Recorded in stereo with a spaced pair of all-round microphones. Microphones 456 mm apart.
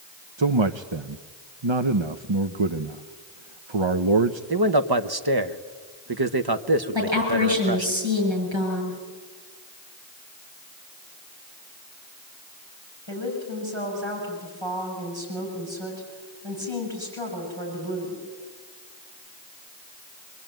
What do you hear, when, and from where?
0.4 s a man speaking: 75° right (ahead or behind), 0.9 m
4.5 s a man speaking: 55° right (ahead or behind), 1.2 m
7.0 s a woman speaking: 75° right (ahead or behind), 8.5 m
13.1 s a woman speaking: 75° right (ahead or behind), 7 m